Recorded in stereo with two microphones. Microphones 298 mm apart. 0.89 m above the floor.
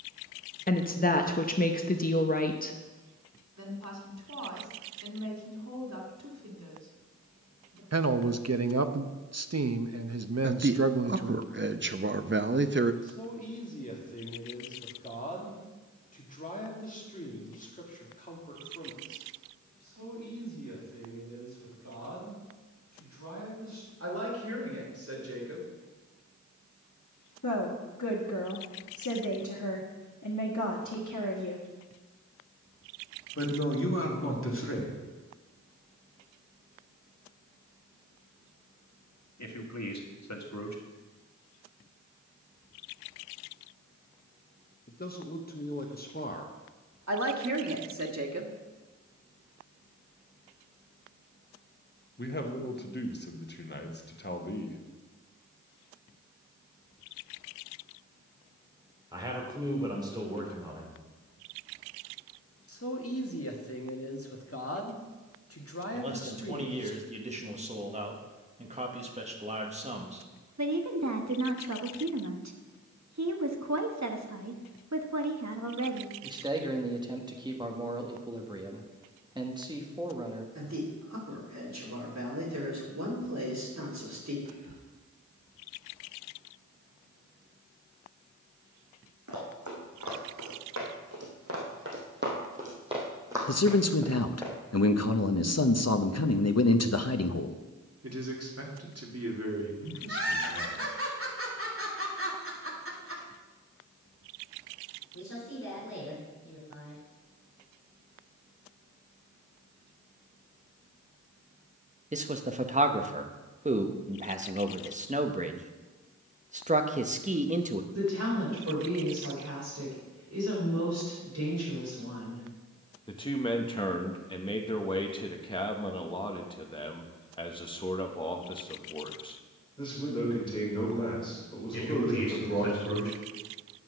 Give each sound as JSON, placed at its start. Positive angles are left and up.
{"t": 0.7, "sound": "a woman speaking", "side_deg": 30, "distance_m": 0.6}
{"t": 3.6, "sound": "a woman speaking", "side_deg": -65, "distance_m": 1.9}
{"t": 7.9, "sound": "a man speaking", "side_deg": -60, "distance_m": 0.6}
{"t": 10.4, "sound": "a man speaking", "side_deg": -40, "distance_m": 0.6}
{"t": 13.0, "sound": "a man speaking", "side_deg": 25, "distance_m": 2.0}
{"t": 19.8, "sound": "a man speaking", "side_deg": -65, "distance_m": 4.5}
{"t": 24.0, "sound": "a woman speaking", "side_deg": -50, "distance_m": 3.0}
{"t": 27.4, "sound": "a woman speaking", "side_deg": 75, "distance_m": 1.6}
{"t": 33.4, "sound": "a man speaking", "side_deg": 45, "distance_m": 2.0}
{"t": 39.4, "sound": "a man speaking", "side_deg": 65, "distance_m": 1.6}
{"t": 44.9, "sound": "a man speaking", "side_deg": 30, "distance_m": 0.8}
{"t": 47.1, "sound": "a woman speaking", "side_deg": -65, "distance_m": 1.4}
{"t": 52.2, "sound": "a man speaking", "side_deg": 35, "distance_m": 1.0}
{"t": 59.1, "sound": "a man speaking", "side_deg": -15, "distance_m": 2.5}
{"t": 62.7, "sound": "a man speaking", "side_deg": 50, "distance_m": 1.4}
{"t": 65.9, "sound": "a man speaking", "side_deg": -20, "distance_m": 1.5}
{"t": 70.6, "sound": "a woman speaking", "side_deg": -65, "distance_m": 1.1}
{"t": 76.2, "sound": "a man speaking", "side_deg": -15, "distance_m": 1.3}
{"t": 80.5, "sound": "a man speaking", "side_deg": -65, "distance_m": 3.0}
{"t": 84.5, "sound": "whispering", "side_deg": -65, "distance_m": 0.9}
{"t": 89.3, "sound": "running footsteps", "side_deg": -75, "distance_m": 3.5}
{"t": 93.5, "sound": "a man speaking", "side_deg": 60, "distance_m": 0.6}
{"t": 98.0, "sound": "a man speaking", "side_deg": -55, "distance_m": 2.0}
{"t": 100.1, "sound": "laughter", "side_deg": -45, "distance_m": 2.5}
{"t": 105.1, "sound": "a woman speaking", "side_deg": 50, "distance_m": 3.5}
{"t": 112.1, "sound": "a man speaking", "side_deg": -25, "distance_m": 0.8}
{"t": 117.9, "sound": "a woman speaking", "side_deg": -55, "distance_m": 4.5}
{"t": 123.1, "sound": "a man speaking", "side_deg": 15, "distance_m": 1.1}
{"t": 129.8, "sound": "a man speaking", "side_deg": 15, "distance_m": 4.0}
{"t": 131.7, "sound": "a man speaking", "side_deg": 50, "distance_m": 3.0}